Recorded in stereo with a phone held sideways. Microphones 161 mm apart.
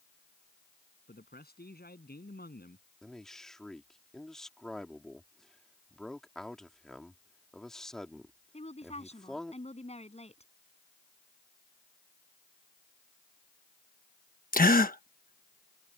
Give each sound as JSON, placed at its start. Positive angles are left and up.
{"t": 1.1, "sound": "a man speaking", "side_deg": 75}
{"t": 3.0, "sound": "a man speaking", "side_deg": 5}
{"t": 8.5, "sound": "a woman speaking", "side_deg": 40}
{"t": 14.5, "sound": "a gasp", "side_deg": 60}